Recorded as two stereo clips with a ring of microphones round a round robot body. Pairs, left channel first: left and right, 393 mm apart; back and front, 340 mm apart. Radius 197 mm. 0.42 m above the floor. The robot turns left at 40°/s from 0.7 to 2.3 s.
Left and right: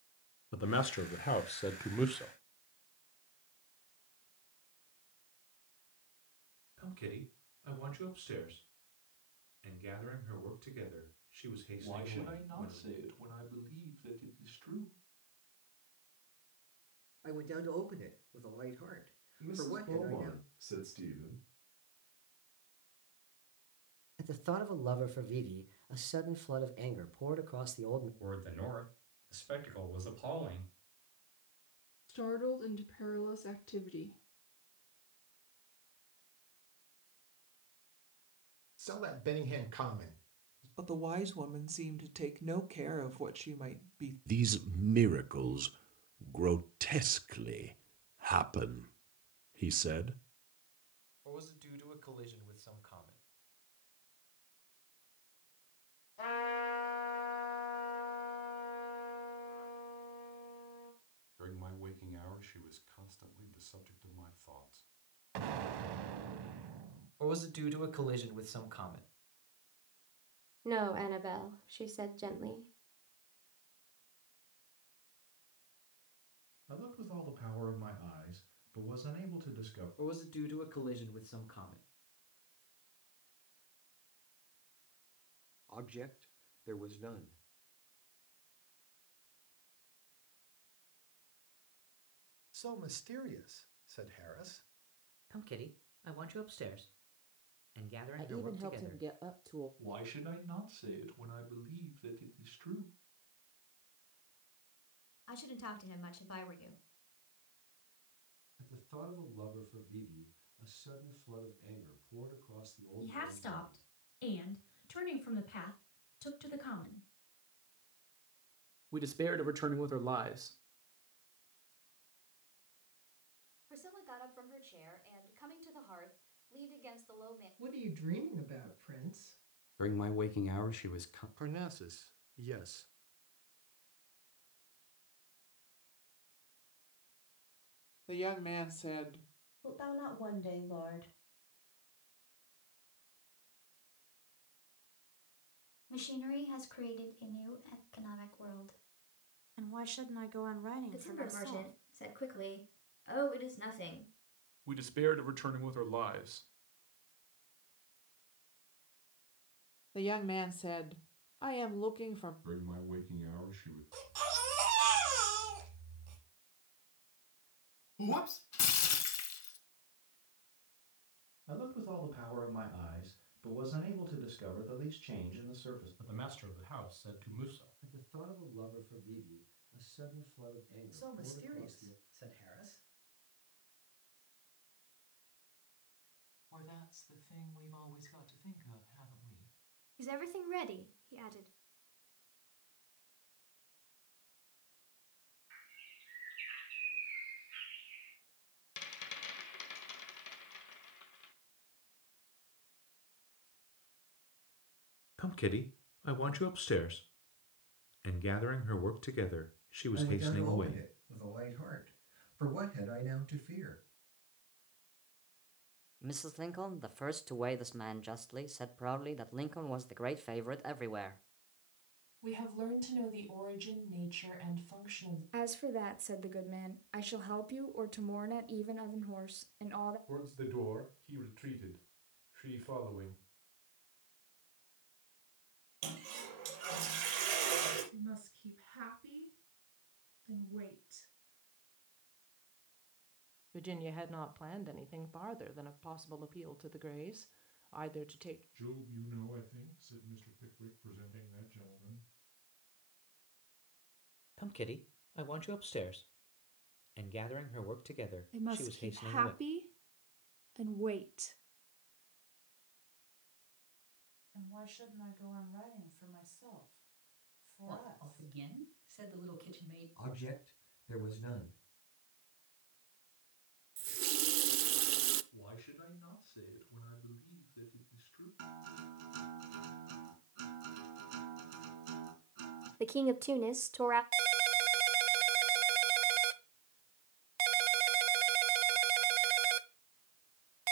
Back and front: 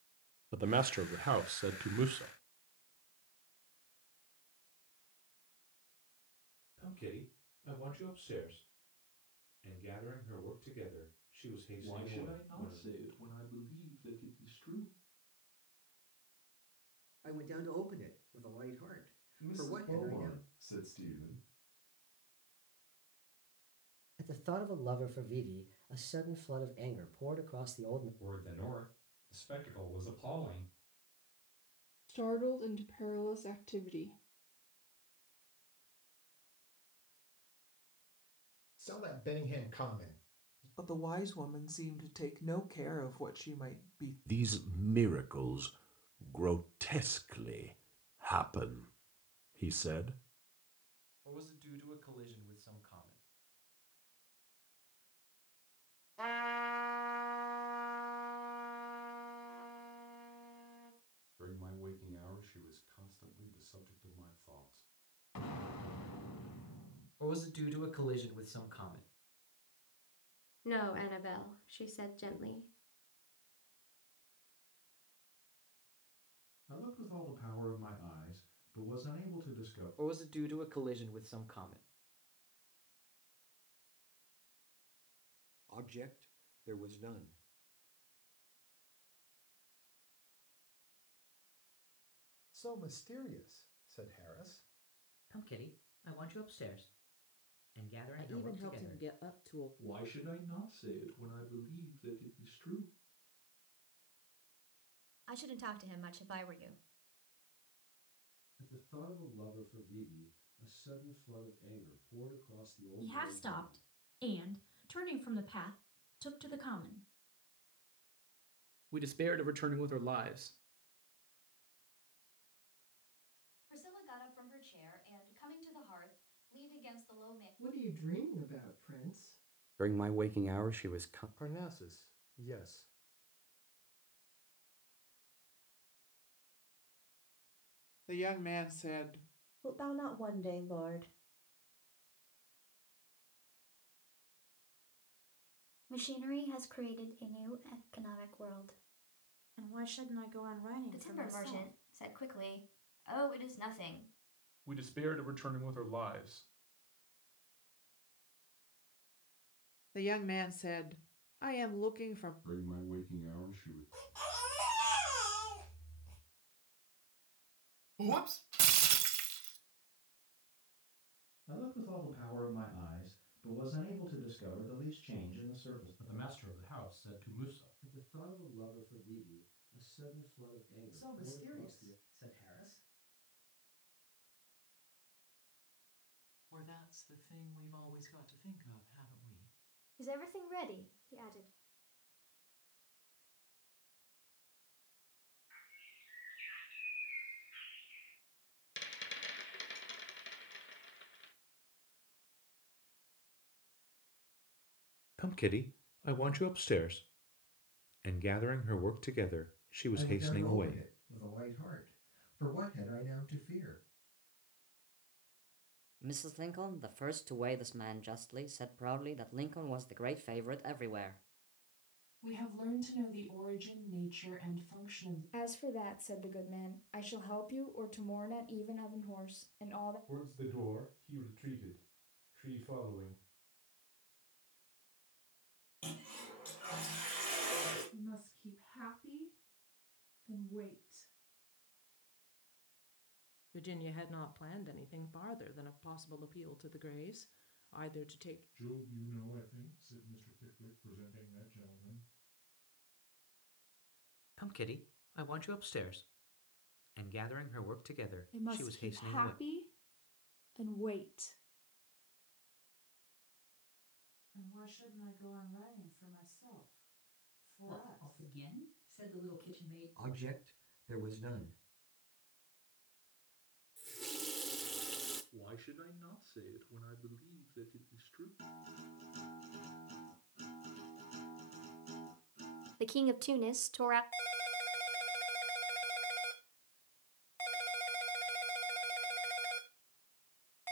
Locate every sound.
0.5 s a man speaking: 55° left, 1.1 m; by 2.3 s 5° right, 1.1 m
6.8 s a man speaking: 110° right, 9 m
11.8 s a man speaking: 100° right, 5 m
17.2 s a man speaking: 50° right, 1.8 m
19.4 s a man speaking: 135° right, 5.5 m
24.2 s a man speaking: 60° right, 1.3 m
28.2 s a man speaking: 100° right, 5 m
32.1 s a woman speaking: 125° left, 1.0 m
38.8 s a man speaking: 120° right, 1.6 m
40.8 s a woman speaking: 125° right, 1.2 m
44.3 s a man speaking: 75° right, 0.7 m
51.2 s a man speaking: 55° right, 2 m
56.2 s a trumpet: 90° left, 3.5 m
61.4 s a man speaking: 80° right, 3 m
65.3 s an explosion: 125° right, 0.9 m
67.2 s a man speaking: 130° right, 3 m
70.7 s a woman speaking: 165° right, 1.5 m
76.7 s a man speaking: 125° right, 5 m
80.0 s a man speaking: 85° left, 1.4 m
85.7 s a man speaking: 10° right, 1.3 m
92.5 s a man speaking: 100° right, 1.7 m
95.3 s a man speaking: 135° right, 1.4 m
98.2 s a woman speaking: 160° right, 0.8 m
99.8 s a man speaking: 115° right, 5 m
105.3 s a woman speaking: 45° left, 2 m
108.6 s a man speaking: 120° right, 6 m
113.0 s a woman speaking: 105° left, 4.5 m
118.9 s a man speaking: 20° right, 1.2 m
123.7 s a woman speaking: 175° right, 4 m
127.6 s a woman speaking: 120° right, 8 m
129.8 s a man speaking: 80° left, 1.0 m
131.4 s a man speaking: 105° right, 0.8 m
138.1 s a woman speaking: 145° left, 1.4 m
139.6 s a woman speaking: 100° left, 2 m
145.9 s a woman speaking: 100° left, 2 m
149.6 s a woman speaking: 50° right, 1.7 m
150.9 s a woman speaking: 150° left, 3 m
154.7 s a man speaking: 85° right, 1.8 m
159.9 s a woman speaking: 155° left, 0.8 m
162.4 s a man speaking: 135° right, 7.5 m
163.9 s a baby crying: 95° right, 7 m
168.0 s breaking glass: 40° left, 1.5 m
171.5 s a man speaking: 110° right, 4.5 m
176.0 s a man speaking: 130° right, 4.5 m
177.8 s a man speaking: 125° right, 6.5 m
180.9 s a man speaking: 120° right, 5.5 m
186.5 s a woman speaking: 135° left, 3 m
190.0 s a woman speaking: 105° right, 1.3 m
195.5 s a bird: 90° right, 7 m
198.8 s a rattle: 130° left, 1.7 m
205.2 s a man speaking: 130° left, 0.9 m
209.9 s a man speaking: 110° right, 9 m
216.0 s a man speaking: 5° right, 0.9 m
222.2 s a woman speaking: 130° right, 8.5 m
225.3 s a woman speaking: 130° right, 1.4 m
230.1 s a man speaking: 75° right, 3 m
235.8 s a toilet flushing: 95° right, 6 m
237.9 s a woman speaking: 90° right, 7.5 m
243.5 s a woman speaking: 175° right, 0.8 m
248.5 s a man speaking: 115° right, 6 m
254.4 s a man speaking: 160° left, 1.1 m
258.3 s a woman speaking: 135° right, 1.1 m
264.3 s a woman speaking: 125° right, 6.5 m
267.7 s a man speaking: 125° right, 5 m
270.0 s a man speaking: 45° left, 3.5 m
273.8 s a running tap: 90° right, 0.6 m
275.3 s a man speaking: 60° left, 5.5 m
278.4 s a guitar: 75° right, 3.5 m
282.8 s a woman speaking: 10° right, 0.9 m
284.1 s a ringtone: 95° right, 0.9 m